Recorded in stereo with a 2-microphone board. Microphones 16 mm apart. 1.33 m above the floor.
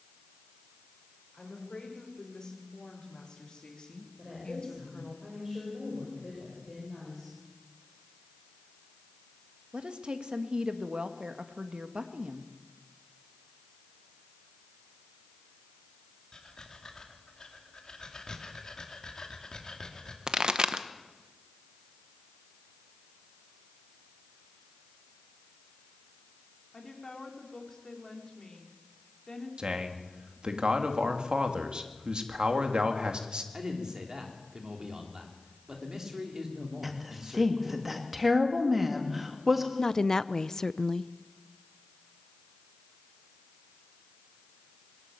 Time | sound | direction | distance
1.3 | a woman speaking | 40° left (ahead or behind) | 6 m
4.2 | a woman speaking | 25° right (ahead or behind) | 5.5 m
9.7 | a woman speaking | 75° right (ahead or behind) | 1.5 m
16.3 | breathing | 45° left (ahead or behind) | 2.5 m
20.3 | a pop | 55° right (ahead or behind) | 0.9 m
26.7 | a woman speaking | 40° left (ahead or behind) | 3.5 m
29.6 | a man speaking | 65° right (ahead or behind) | 2 m
33.5 | a man speaking | 40° right (ahead or behind) | 3.5 m
36.8 | a woman speaking | 10° right (ahead or behind) | 2.5 m
39.8 | a woman speaking | 35° left (ahead or behind) | 0.6 m